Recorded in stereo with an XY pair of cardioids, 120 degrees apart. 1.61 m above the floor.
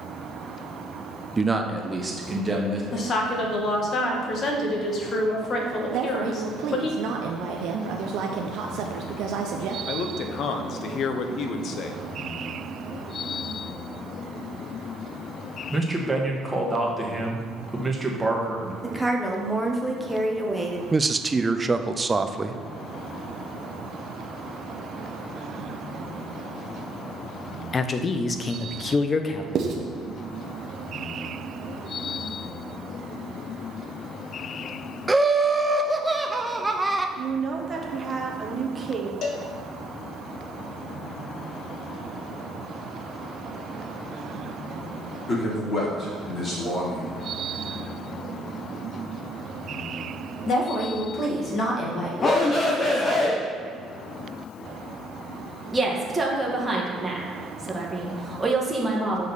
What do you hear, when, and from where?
1.4 s a man speaking: 15° right, 0.6 m
2.9 s a woman speaking: 50° left, 1.4 m
5.9 s a woman speaking: 70° right, 0.6 m
9.9 s a man speaking: 60° left, 0.8 m
15.7 s a man speaking: 10° right, 1.5 m
18.8 s a woman speaking: 5° left, 1.1 m
20.9 s a man speaking: 15° right, 0.5 m
27.7 s a man speaking: 35° left, 0.7 m
29.6 s writing: 45° right, 1.0 m
35.1 s laughter: 5° right, 0.7 m
37.2 s a woman speaking: 25° right, 1.0 m
39.2 s a cowbell: 60° left, 1.0 m
45.3 s a man speaking: 40° left, 3.5 m
50.5 s a woman speaking: 50° left, 1.9 m
52.2 s a shout: 35° left, 0.8 m
55.7 s a woman speaking: 5° right, 1.6 m